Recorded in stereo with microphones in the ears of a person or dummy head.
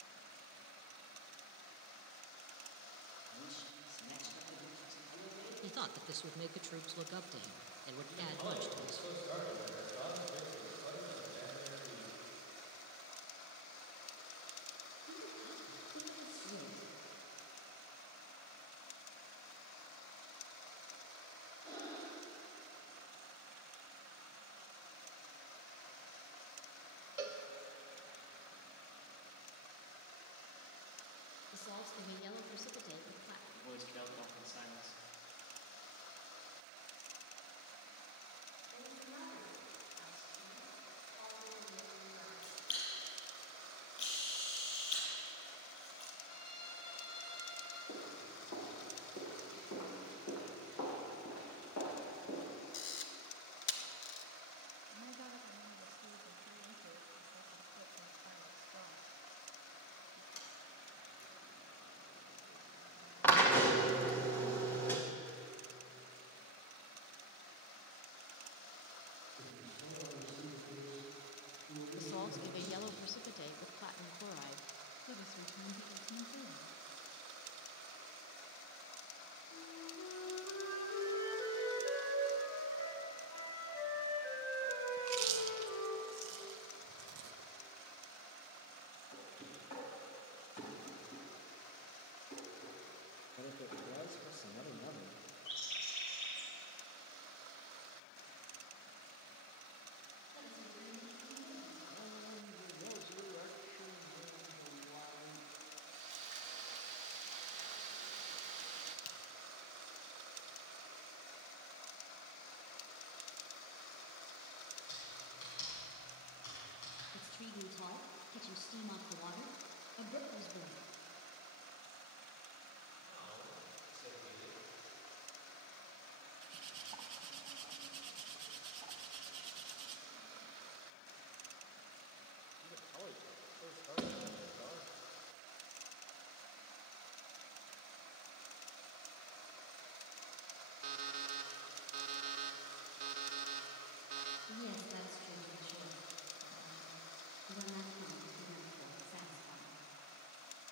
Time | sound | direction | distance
3.3 | a man speaking | 60° left (ahead or behind) | 1.7 m
5.6 | a man speaking | 50° right (ahead or behind) | 0.5 m
8.1 | a man speaking | 30° left (ahead or behind) | 4.5 m
15.1 | a woman speaking | 70° left (ahead or behind) | 1.6 m
21.6 | breathing | 10° left (ahead or behind) | 1.5 m
27.2 | a cowbell | 10° right (ahead or behind) | 1.3 m
31.5 | a woman speaking | 50° left (ahead or behind) | 0.9 m
33.5 | a man speaking | 45° left (ahead or behind) | 2.0 m
38.7 | a woman speaking | 75° left (ahead or behind) | 4 m
42.4 | a camera shutter | 40° left (ahead or behind) | 5.5 m
46.2 | a violin | 40° left (ahead or behind) | 5 m
47.9 | footsteps | 70° left (ahead or behind) | 3.5 m
52.7 | a camera shutter | 60° left (ahead or behind) | 1.1 m
54.9 | a woman speaking | 60° right (ahead or behind) | 0.8 m
60.3 | a sliding door | 50° left (ahead or behind) | 2.0 m
63.2 | a drill | 5° left (ahead or behind) | 1.1 m
69.4 | a man speaking | 30° left (ahead or behind) | 4.5 m
72.0 | a woman speaking | 65° left (ahead or behind) | 0.5 m
75.1 | a woman speaking | 90° left | 0.6 m
79.5 | a flute | 90° left | 3 m
85.0 | chewing | 75° right (ahead or behind) | 0.6 m
89.1 | knocking | 35° left (ahead or behind) | 4 m
93.4 | a man speaking | 35° left (ahead or behind) | 1.0 m
95.5 | a bird | 70° left (ahead or behind) | 5 m
100.3 | a woman speaking | 35° left (ahead or behind) | 4.5 m
101.9 | a man speaking | 50° left (ahead or behind) | 1.1 m
105.9 | sawing | 40° right (ahead or behind) | 0.7 m
109.0 | a finger snap | 55° left (ahead or behind) | 0.9 m
114.9 | typing on a keyboard | 85° left | 5.5 m
117.1 | a woman speaking | 50° left (ahead or behind) | 0.9 m
123.0 | a man speaking | 35° left (ahead or behind) | 3.5 m
126.4 | cutlery clinking | 25° right (ahead or behind) | 0.7 m
132.6 | a man speaking | 10° left (ahead or behind) | 0.9 m
134.0 | a thud | 5° left (ahead or behind) | 1.2 m
140.8 | an alarm clock | 35° right (ahead or behind) | 1.0 m
144.5 | a woman speaking | 50° left (ahead or behind) | 1.5 m